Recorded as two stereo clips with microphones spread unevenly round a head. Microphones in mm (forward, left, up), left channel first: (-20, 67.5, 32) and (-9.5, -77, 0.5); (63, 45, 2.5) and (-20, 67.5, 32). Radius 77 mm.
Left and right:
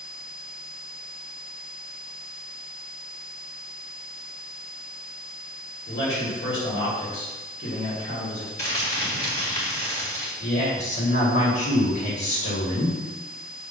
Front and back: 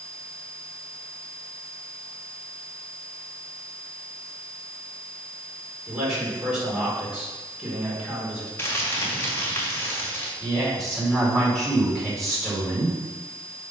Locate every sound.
5.9 s a man speaking: 85° left, 4 m
8.6 s crumpling: 45° left, 2.5 m
10.4 s a woman speaking: 75° left, 4 m